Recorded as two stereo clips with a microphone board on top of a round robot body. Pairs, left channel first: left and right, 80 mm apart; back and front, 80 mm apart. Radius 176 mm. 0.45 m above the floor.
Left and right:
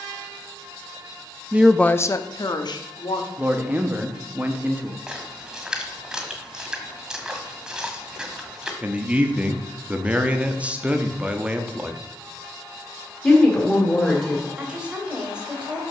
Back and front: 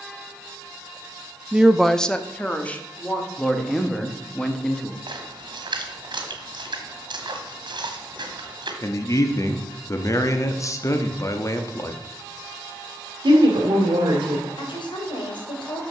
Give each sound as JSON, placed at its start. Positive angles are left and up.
{"t": 1.5, "sound": "a woman speaking", "azimuth_deg": -60, "distance_m": 0.7}
{"t": 3.4, "sound": "a man speaking", "azimuth_deg": -110, "distance_m": 1.4}
{"t": 5.1, "sound": "a splash", "azimuth_deg": -10, "distance_m": 1.8}
{"t": 8.8, "sound": "a man speaking", "azimuth_deg": -155, "distance_m": 1.2}
{"t": 13.2, "sound": "a woman speaking", "azimuth_deg": 25, "distance_m": 2.0}
{"t": 14.6, "sound": "a woman speaking", "azimuth_deg": -165, "distance_m": 2.5}